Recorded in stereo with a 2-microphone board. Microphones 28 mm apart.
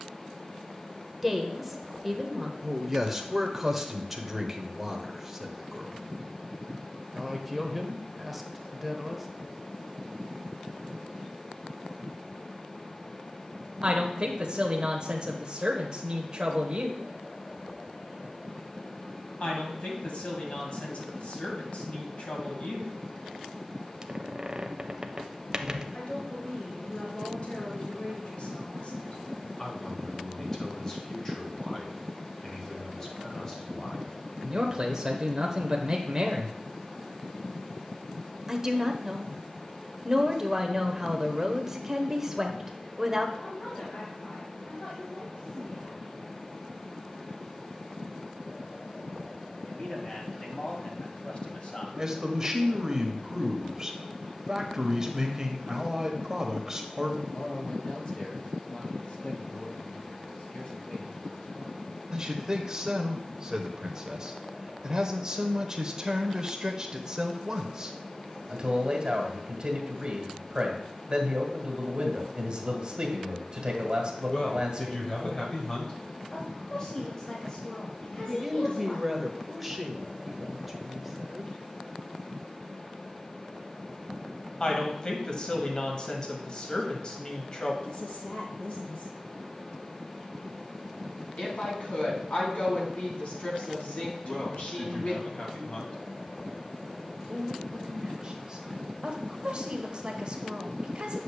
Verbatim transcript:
days, even months. Oh, yes, we're accustomed to drinking water, said the girl. Shall I kill him? Asked Daedalus. I don't think the silly nonsense of the servants need trouble you. I don't think the silly nonsense of the servants need trouble you. I don't believe you have voluntarily degraded yourselves. I wonder will he tell his future wife anything of his past life? In your place, I do nothing but make merry. I do not know, nor do I know how the roads can be swept without... As the machinery improves, factories making allied products are... Laura went downstairs, I should think so, said the princess. It hasn't so much as turned or stretched itself once. Until a late hour he continued to read, pray. Then he opened a little window in his little sleeping room to take a last look well, at the landscape. Did you have a happy hunt? Of course he looks like a squirrel. You begin to be rather pushing, I don't think the silly nonsense of the servants need trouble. It's a sad business. If I could, I'd go and feed the strips of zinc to well, a machine with... Of course he looks like a squirrel, because it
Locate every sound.
1.2 s a woman speaking: 5° right (ahead or behind), 0.9 m
2.6 s a man speaking: 5° right (ahead or behind), 0.8 m
7.2 s a man speaking: centre (ahead or behind), 1.0 m
13.8 s a woman speaking: 30° right (ahead or behind), 1.0 m
19.4 s a woman speaking: 60° left (ahead or behind), 2.5 m
24.0 s a squeak: 25° right (ahead or behind), 0.6 m
25.9 s a woman speaking: 60° left (ahead or behind), 4 m
29.6 s a man speaking: 25° left (ahead or behind), 1.8 m
34.4 s a man speaking: 20° right (ahead or behind), 0.9 m
38.5 s a woman speaking: 15° right (ahead or behind), 0.9 m
43.4 s a woman speaking: 55° left (ahead or behind), 2 m
49.5 s a man speaking: 50° left (ahead or behind), 1.7 m
52.0 s a man speaking: 20° right (ahead or behind), 1.2 m
57.3 s a man speaking: 45° left (ahead or behind), 2 m
62.1 s a man speaking: 25° right (ahead or behind), 0.9 m
68.5 s a man speaking: 35° right (ahead or behind), 1.6 m
74.3 s a man speaking: 40° left (ahead or behind), 1.2 m
76.3 s a woman speaking: 35° left (ahead or behind), 1.5 m
78.1 s a woman speaking: centre (ahead or behind), 1.1 m
84.6 s a woman speaking: 35° left (ahead or behind), 1.5 m
87.8 s a woman speaking: 65° left (ahead or behind), 3 m
91.4 s a woman speaking: 65° left (ahead or behind), 3 m
94.2 s a man speaking: 50° left (ahead or behind), 2 m
97.3 s a woman speaking: 35° right (ahead or behind), 1.2 m
99.0 s a woman speaking: 40° right (ahead or behind), 1.1 m